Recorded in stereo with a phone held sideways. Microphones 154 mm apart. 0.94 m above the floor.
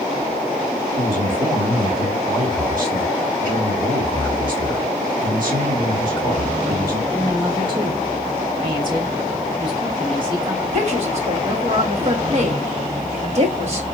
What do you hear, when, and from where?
1.0 s a man speaking: 65° right (ahead or behind), 3.5 m
7.1 s a woman speaking: 30° right (ahead or behind), 2.5 m
10.6 s a woman speaking: 45° right (ahead or behind), 1.7 m